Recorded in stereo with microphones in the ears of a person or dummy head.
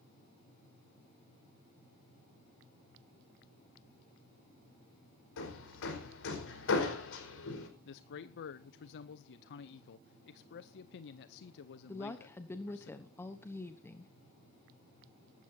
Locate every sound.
5.4 s hammering: 75° left (ahead or behind), 4.5 m
7.8 s a man speaking: 65° left (ahead or behind), 0.7 m
11.9 s a woman speaking: 15° left (ahead or behind), 1.0 m